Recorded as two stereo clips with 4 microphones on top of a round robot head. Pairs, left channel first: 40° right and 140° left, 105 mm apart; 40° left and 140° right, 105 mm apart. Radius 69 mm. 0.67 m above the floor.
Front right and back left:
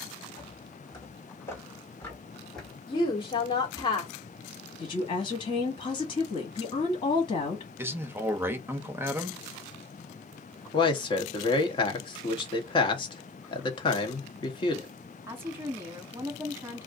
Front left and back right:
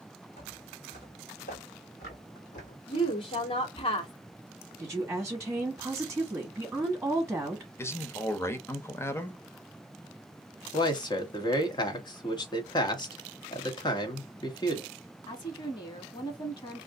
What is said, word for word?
You shall not pass. Did you ascertain positively, beyond all doubt? Isn't it all right, Uncle Adam? Weiss said the very acts which they passed at the time refuted. As he drew near, one of them turned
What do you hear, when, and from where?
0.4 s footsteps: 15° left, 2 m; by 2.8 s 50° left, 1.3 m
2.9 s a woman speaking: 15° left, 1.7 m
4.8 s a woman speaking: 60° right, 1.2 m
7.8 s a man speaking: 90° left, 0.7 m
10.7 s a man speaking: 5° right, 1.1 m
15.3 s a woman speaking: 75° left, 1.4 m